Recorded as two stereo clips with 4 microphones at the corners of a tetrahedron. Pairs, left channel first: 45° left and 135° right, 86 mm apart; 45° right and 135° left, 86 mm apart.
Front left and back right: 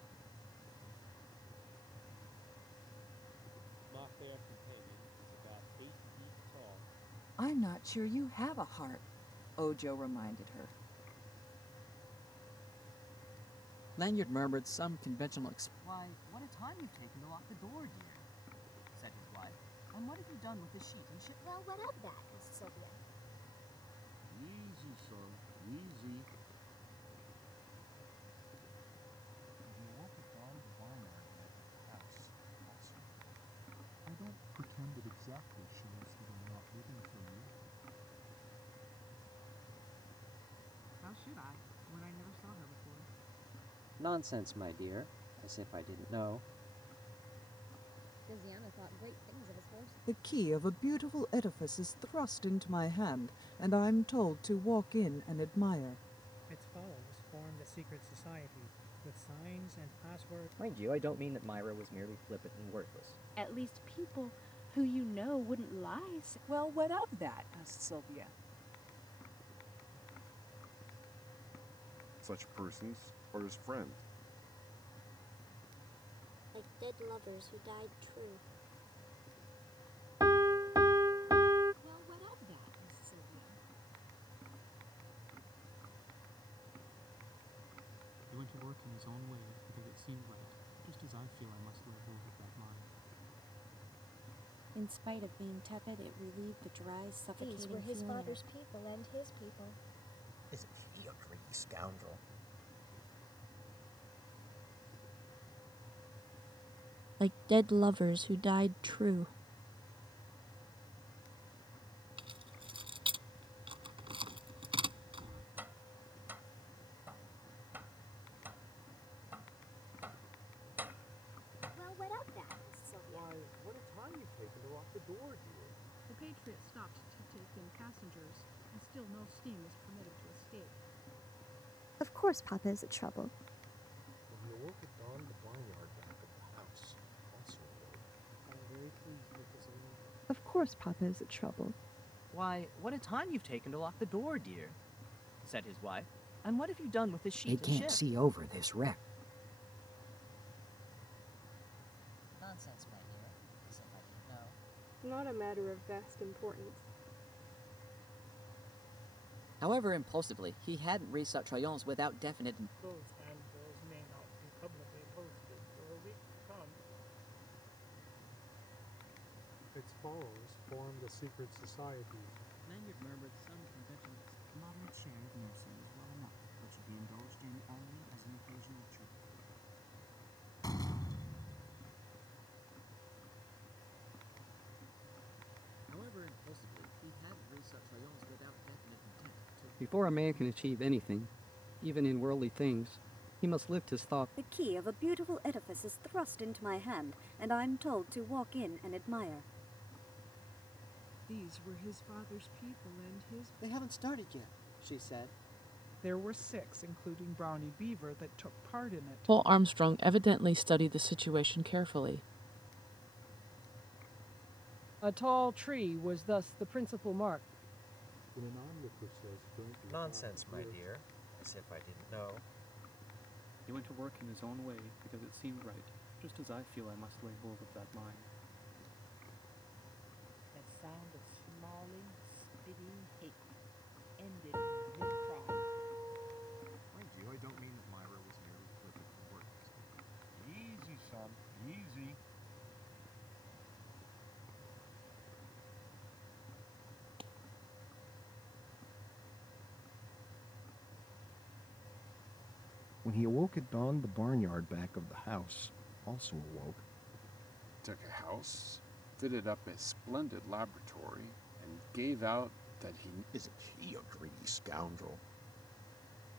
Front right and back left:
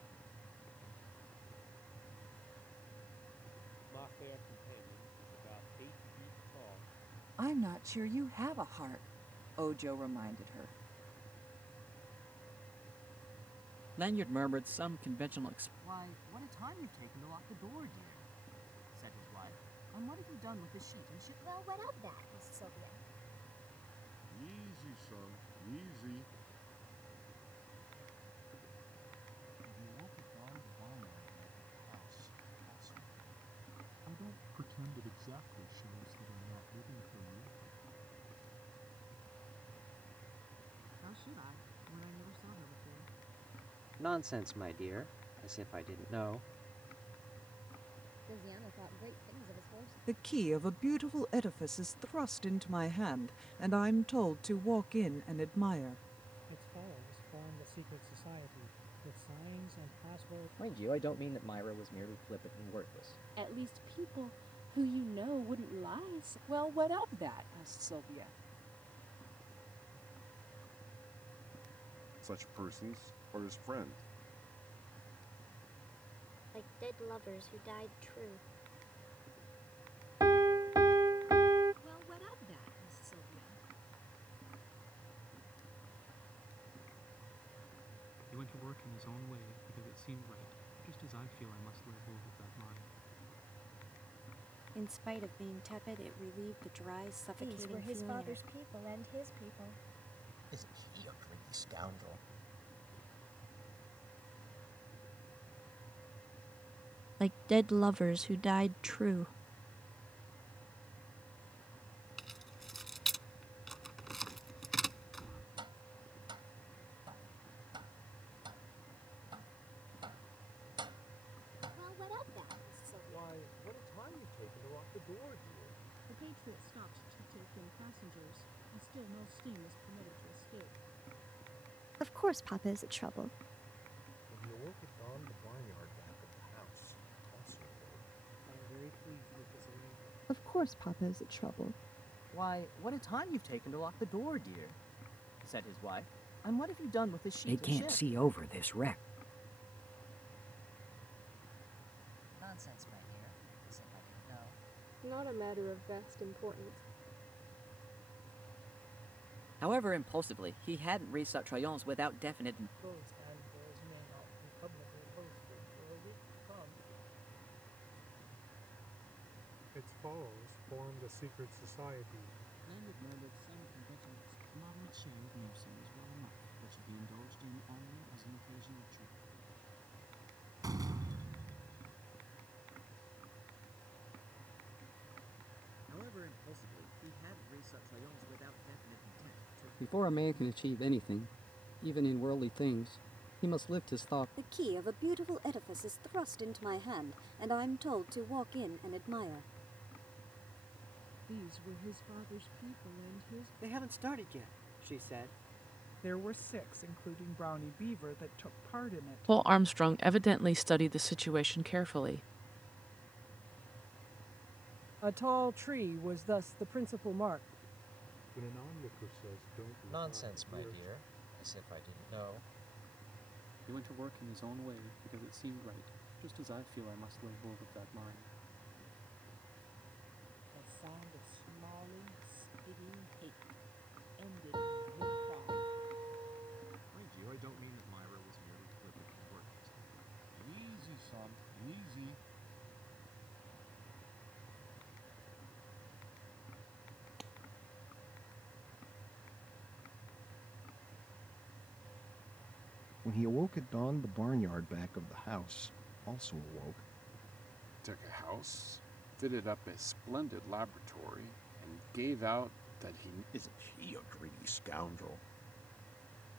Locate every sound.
3.9 s a man speaking: 105° right
7.4 s a woman speaking: 85° left
14.0 s a man speaking: 75° left
15.8 s a man speaking: 90° left
21.4 s a woman speaking: 85° left
24.2 s a man speaking: 140° right
29.7 s a man speaking: 175° left
34.1 s a man speaking: 175° left
41.0 s a man speaking: 150° left
44.0 s a man speaking: 145° right
48.3 s a woman speaking: straight behind
50.1 s a woman speaking: 35° left
56.5 s a man speaking: 140° left
60.6 s a man speaking: 75° right
63.4 s a woman speaking: 125° left
66.5 s a woman speaking: 170° left
72.2 s a man speaking: 175° left
76.5 s a woman speaking: 120° right
80.2 s a piano: straight behind
81.8 s a woman speaking: 135° right
88.3 s a man speaking: 125° right
94.8 s a woman speaking: 140° right
97.4 s a woman speaking: 70° left
100.5 s a man speaking: 170° left
107.2 s a woman speaking: 145° right
112.2 s keys jangling: 135° right
115.6 s tapping: 160° left
121.8 s a woman speaking: 110° left
123.1 s a man speaking: 85° right
126.1 s a woman speaking: 150° left
132.0 s a woman speaking: 45° left
134.3 s a man speaking: 105° right
138.5 s a man speaking: 165° right
140.3 s a woman speaking: 30° right
142.3 s a man speaking: 30° right
147.5 s a man speaking: 105° right
152.4 s a man speaking: 80° left
155.0 s a woman speaking: 165° left
159.6 s a man speaking: 160° right
162.8 s a woman speaking: 160° left
169.7 s a man speaking: 80° left
172.7 s a man speaking: 125° left
174.5 s a man speaking: 170° left
180.6 s a door slam: 90° left
185.9 s a man speaking: 170° right
189.8 s a man speaking: 60° right
194.4 s a woman speaking: 160° left
201.3 s a woman speaking: 135° left
203.6 s a man speaking: 70° left
206.0 s a woman speaking: 75° right
209.3 s a woman speaking: 140° right
215.0 s a woman speaking: 155° left
218.3 s a man speaking: 125° right
219.9 s a man speaking: 105° left
223.7 s a man speaking: 160° left
230.5 s a woman speaking: 150° left
234.5 s a piano: 165° left
236.9 s a man speaking: 175° left
240.3 s a man speaking: 150° left
247.2 s a clap: 135° right
253.1 s a man speaking: 10° left
257.8 s a man speaking: straight behind
263.3 s a man speaking: 100° right